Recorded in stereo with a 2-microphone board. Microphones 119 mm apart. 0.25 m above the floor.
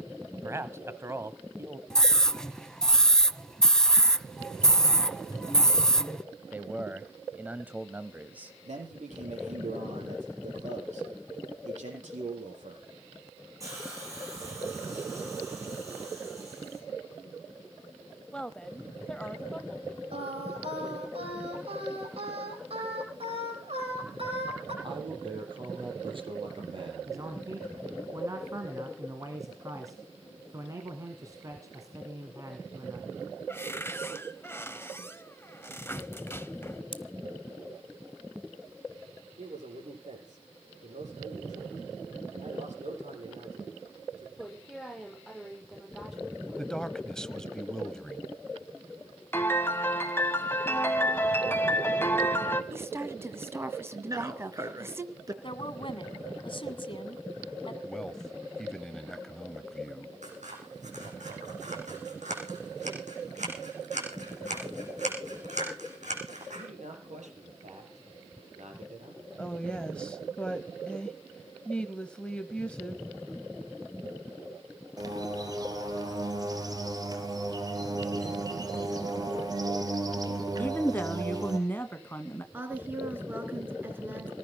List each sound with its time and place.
0.3 s a man speaking: 20° right (ahead or behind), 1.5 m
1.9 s a scream: 5° left (ahead or behind), 1.4 m
6.5 s a man speaking: 15° right (ahead or behind), 1.0 m
8.7 s a man speaking: 70° right (ahead or behind), 8 m
13.6 s a hiss: 25° right (ahead or behind), 9 m
18.3 s a woman speaking: 5° left (ahead or behind), 0.9 m
20.1 s singing: 55° right (ahead or behind), 8.5 m
24.8 s a man speaking: 45° right (ahead or behind), 6.5 m
27.1 s a man speaking: 30° right (ahead or behind), 2 m
33.5 s a cupboard door: 20° left (ahead or behind), 0.8 m
36.9 s a pop: 45° left (ahead or behind), 2.0 m
39.4 s a man speaking: 75° right (ahead or behind), 9.5 m
44.4 s a woman speaking: 5° right (ahead or behind), 7.5 m
46.6 s a man speaking: 5° left (ahead or behind), 1.1 m
49.3 s a piano: 20° left (ahead or behind), 1.6 m
52.7 s a woman speaking: 20° right (ahead or behind), 2 m
54.0 s a man speaking: 30° right (ahead or behind), 4 m
55.4 s a woman speaking: 45° left (ahead or behind), 1.9 m
57.8 s a man speaking: 5° left (ahead or behind), 1.1 m
60.2 s scissors: 80° right, 8 m
66.6 s a man speaking: 80° right, 5.5 m
69.4 s a woman speaking: 10° left (ahead or behind), 1.0 m
75.0 s a bird: 30° right (ahead or behind), 3 m
80.6 s a woman speaking: 15° left (ahead or behind), 1.8 m
82.5 s a woman speaking: 15° right (ahead or behind), 4 m